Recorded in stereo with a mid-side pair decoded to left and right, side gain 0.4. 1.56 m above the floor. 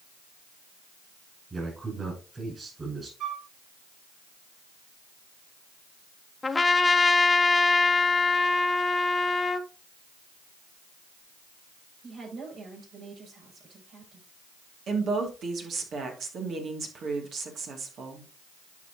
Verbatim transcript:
Yet I could not face the mystery. He had no errand to the Major's house or to the captain. In both these respects, the meetings proved successful.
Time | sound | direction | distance
1.5 | a man speaking | 35° right | 7 m
3.2 | a flute | 65° right | 1.3 m
6.4 | a trumpet | 25° left | 1.1 m
12.0 | a woman speaking | 60° right | 7 m
14.9 | a woman speaking | 60° right | 2.5 m